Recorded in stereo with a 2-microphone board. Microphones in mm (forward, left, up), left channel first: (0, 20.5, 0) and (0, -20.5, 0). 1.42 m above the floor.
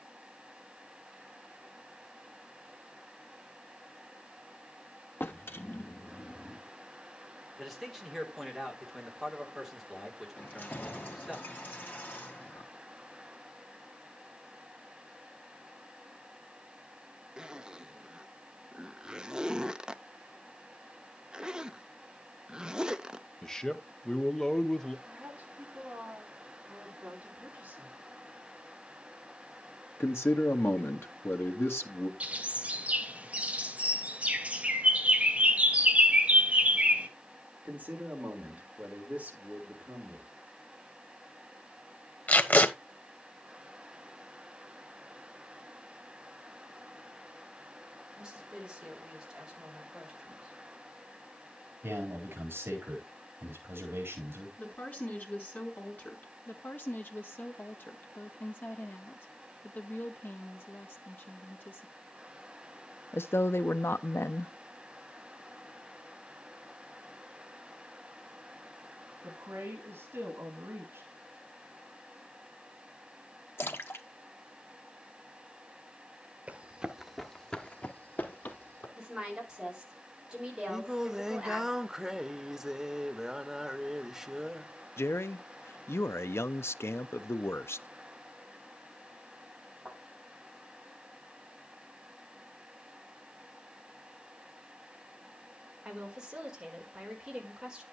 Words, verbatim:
The distinction here pointed out between the part of a person's life which concerns himself. The ship we will load with... Perhaps people are going to purchase it. Consider a moment whether this would... Consider a moment whether this would become worth. Missus Biddisy at least asked no more questions. The animal becomes sacred, and its preservation... The parsonage was so altered. The parsonage was so altered, both inside and out, that the real pain was less than she had anticipated. As though they were not men. The prey is still unreached. His mind obsessed. Jimmy Dale's people think I'm crazy, but I'm not really sure. Jerry, you are a young scamp of the worst. I will facilitate it by repeating the question.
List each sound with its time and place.
5.2 s a drawer: 60° left (ahead or behind), 1.1 m
7.6 s a man speaking: centre (ahead or behind), 3 m
10.4 s keys jangling: 45° left (ahead or behind), 2.5 m
17.4 s a zipper: 20° right (ahead or behind), 0.6 m
23.4 s a man speaking: 15° left (ahead or behind), 1.0 m
25.1 s a woman speaking: 35° right (ahead or behind), 5 m
30.0 s a man speaking: 80° left, 1.5 m
32.2 s a bird: 30° right (ahead or behind), 1.6 m
37.6 s a man speaking: 35° right (ahead or behind), 3.5 m
42.3 s tape being pulled: 45° left (ahead or behind), 1.2 m
48.2 s a woman speaking: 15° right (ahead or behind), 5.5 m
51.8 s a man speaking: 65° right (ahead or behind), 4 m
54.6 s a woman speaking: 50° left (ahead or behind), 4.5 m
56.5 s a woman speaking: 55° left (ahead or behind), 1.7 m
63.1 s a woman speaking: 70° left (ahead or behind), 0.5 m
69.2 s a woman speaking: 75° right (ahead or behind), 3 m
73.6 s a splash: 70° left (ahead or behind), 1.0 m
76.5 s running footsteps: 35° right (ahead or behind), 1.6 m; by 78.9 s 60° left (ahead or behind), 2.5 m
79.0 s a woman speaking: 15° right (ahead or behind), 6 m
80.7 s singing: 10° right (ahead or behind), 0.9 m
85.0 s a man speaking: 85° left, 0.5 m
89.8 s a thud: 15° right (ahead or behind), 9.5 m
95.8 s a woman speaking: 20° right (ahead or behind), 4 m